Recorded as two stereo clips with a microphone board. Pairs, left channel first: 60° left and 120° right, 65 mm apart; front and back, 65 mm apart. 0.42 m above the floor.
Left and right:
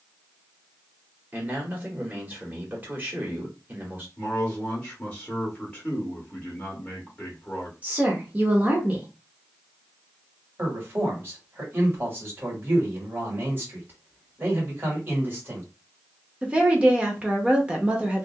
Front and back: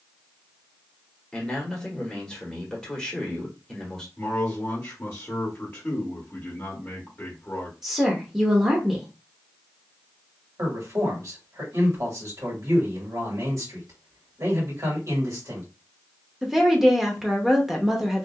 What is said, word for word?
And now nothing remains for me but to assure you, in the most— Tomorrow's lunch must serve for two if we do not make big progress. Sir, you alarm me. Her reforms, her impulses toward beauty in raw Main Street, they had become indistinct. The very day after I wrote that Mother had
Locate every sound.
1.3 s a man speaking: 75° right, 1.3 m
4.2 s a man speaking: 5° left, 1.0 m
7.8 s a woman speaking: 100° right, 0.9 m
10.6 s a man speaking: 165° right, 1.8 m
16.4 s a woman speaking: 110° right, 0.7 m